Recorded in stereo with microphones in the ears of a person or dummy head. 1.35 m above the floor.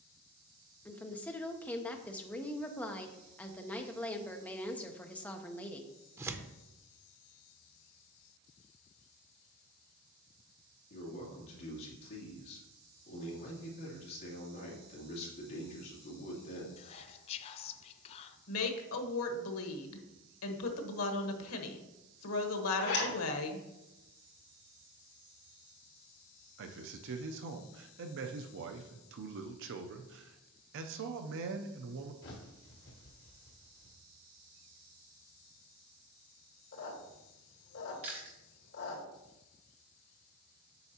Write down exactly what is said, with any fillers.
And from the citadel came back this ringing reply, as the Knight of Leonberg made answer for his sovereign lady. You are welcome to do as you please. Only it might be better to stay all night than risk the dangers of the wood then. It had just begun. Make a wart bleed, and put the blood on a penny. Throw the latter away. I visited his home, and met his wife and two little children, and saw a man and a woman.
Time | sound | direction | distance
0.8 | a woman speaking | 10° left (ahead or behind) | 0.7 m
6.2 | tearing paper | 15° right (ahead or behind) | 0.5 m
10.9 | a man speaking | 50° left (ahead or behind) | 2.5 m
16.8 | whispering | 30° left (ahead or behind) | 0.6 m
18.5 | a woman speaking | 75° left (ahead or behind) | 1.2 m
22.8 | a zipper | 60° left (ahead or behind) | 2.5 m
26.6 | a man speaking | 60° right (ahead or behind) | 0.6 m
32.2 | a bird | 40° left (ahead or behind) | 1.3 m
36.7 | a squeak | 75° left (ahead or behind) | 3 m
38.0 | chewing | 25° right (ahead or behind) | 1.1 m